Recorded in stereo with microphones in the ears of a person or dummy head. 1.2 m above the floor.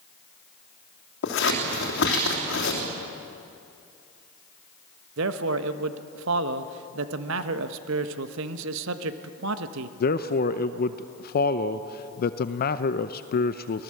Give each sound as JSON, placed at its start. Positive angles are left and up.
{"t": 1.2, "sound": "scissors", "side_deg": 55, "distance_m": 3.0}
{"t": 5.2, "sound": "a man speaking", "side_deg": -70, "distance_m": 1.0}
{"t": 10.0, "sound": "a man speaking", "side_deg": 60, "distance_m": 0.6}